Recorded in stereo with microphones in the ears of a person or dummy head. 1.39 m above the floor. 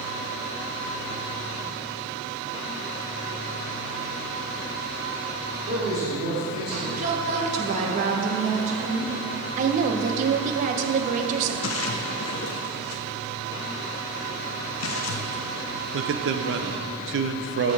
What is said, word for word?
To ride around in the afternoon. I know that you will be glad to liberate yourself. Look at them running to and fro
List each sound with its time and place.
5.7 s a man speaking: 45° right (ahead or behind), 3.5 m; by 6.9 s 55° right (ahead or behind), 5 m
7.0 s a woman speaking: 45° right (ahead or behind), 1.9 m
9.6 s a woman speaking: 45° right (ahead or behind), 1.0 m
11.6 s a splash: 75° left (ahead or behind), 0.9 m
15.9 s a man speaking: 65° right (ahead or behind), 0.9 m